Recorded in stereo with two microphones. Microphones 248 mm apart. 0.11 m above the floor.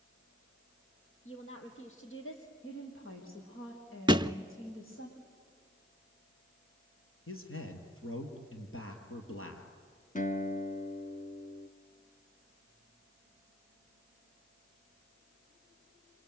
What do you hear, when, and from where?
1.2 s a woman speaking: 55° left (ahead or behind), 3.5 m
2.6 s a woman speaking: 55° left (ahead or behind), 6.5 m
4.1 s a thud: 20° right (ahead or behind), 0.5 m
7.3 s a man speaking: 60° left (ahead or behind), 3.5 m
10.2 s a guitar: 30° left (ahead or behind), 0.9 m